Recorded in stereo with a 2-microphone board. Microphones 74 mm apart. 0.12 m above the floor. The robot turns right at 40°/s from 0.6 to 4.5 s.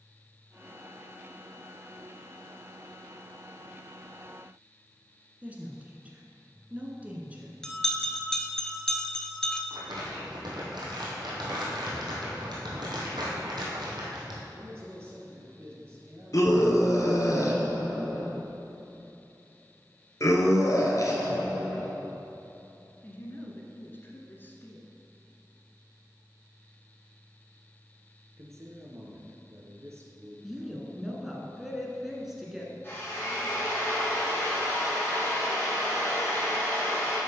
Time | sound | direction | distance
5.4 | a woman speaking | 20° right (ahead or behind) | 1.4 m
7.6 | a bell | 10° left (ahead or behind) | 0.8 m
9.7 | crumpling | 75° right (ahead or behind) | 2.5 m
14.5 | a man speaking | 30° right (ahead or behind) | 2.5 m
16.3 | a scream | 45° left (ahead or behind) | 1.7 m
23.0 | a woman speaking | 30° left (ahead or behind) | 1.4 m
28.4 | a man speaking | 40° right (ahead or behind) | 1.6 m
30.4 | a woman speaking | 5° right (ahead or behind) | 1.2 m
32.8 | a drill | 25° left (ahead or behind) | 3.5 m